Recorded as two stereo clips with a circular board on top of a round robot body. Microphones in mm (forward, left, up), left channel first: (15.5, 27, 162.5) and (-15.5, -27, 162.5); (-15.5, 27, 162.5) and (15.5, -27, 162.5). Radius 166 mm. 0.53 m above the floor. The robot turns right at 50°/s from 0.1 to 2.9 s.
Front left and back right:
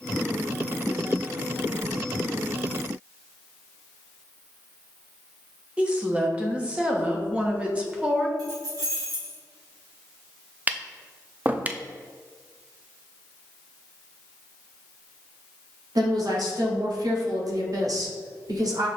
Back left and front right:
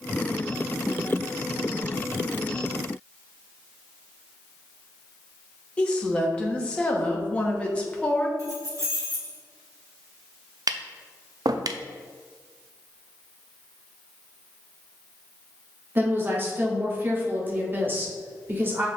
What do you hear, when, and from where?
5.8 s a woman speaking: straight behind, 1.3 m
8.4 s keys jangling: 105° right, 2.5 m
10.7 s tapping: 55° right, 0.6 m
15.9 s a woman speaking: 115° right, 1.6 m